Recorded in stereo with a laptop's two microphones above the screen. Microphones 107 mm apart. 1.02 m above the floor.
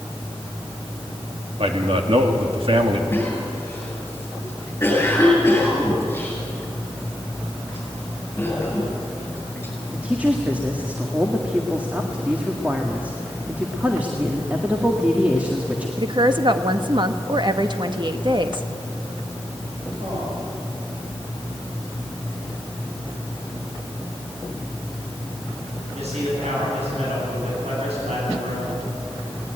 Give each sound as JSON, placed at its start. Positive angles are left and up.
{"t": 1.6, "sound": "a man speaking", "side_deg": -60, "distance_m": 2.5}
{"t": 3.1, "sound": "a cough", "side_deg": 20, "distance_m": 9.5}
{"t": 9.9, "sound": "a man speaking", "side_deg": -15, "distance_m": 1.9}
{"t": 16.0, "sound": "a woman speaking", "side_deg": -45, "distance_m": 1.2}
{"t": 20.0, "sound": "a man speaking", "side_deg": -65, "distance_m": 5.5}
{"t": 25.9, "sound": "a man speaking", "side_deg": -85, "distance_m": 10.0}